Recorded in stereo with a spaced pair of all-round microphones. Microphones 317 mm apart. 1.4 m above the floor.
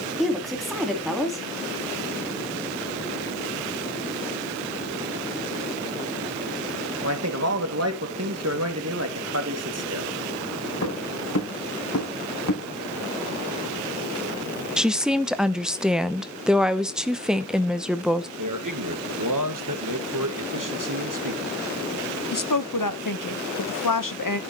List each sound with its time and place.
0.2 s a woman speaking: centre (ahead or behind), 3 m
7.0 s a man speaking: 50° right (ahead or behind), 2.5 m
10.8 s footsteps: 50° left (ahead or behind), 6 m; by 12.6 s 70° left (ahead or behind), 4.5 m
14.8 s a woman speaking: centre (ahead or behind), 0.8 m
18.4 s a man speaking: 75° right (ahead or behind), 1.7 m
22.3 s a woman speaking: 80° left, 1.0 m